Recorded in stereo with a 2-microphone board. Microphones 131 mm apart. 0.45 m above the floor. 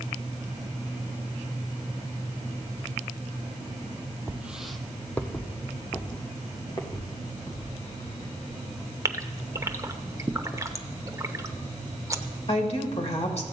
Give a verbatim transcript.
I do, perhaps.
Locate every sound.
4.3 s footsteps: 15° right (ahead or behind), 0.6 m; by 8.3 s 30° left (ahead or behind), 3 m
9.1 s a gasp: 25° right (ahead or behind), 0.8 m
12.5 s a woman speaking: 50° left (ahead or behind), 1.8 m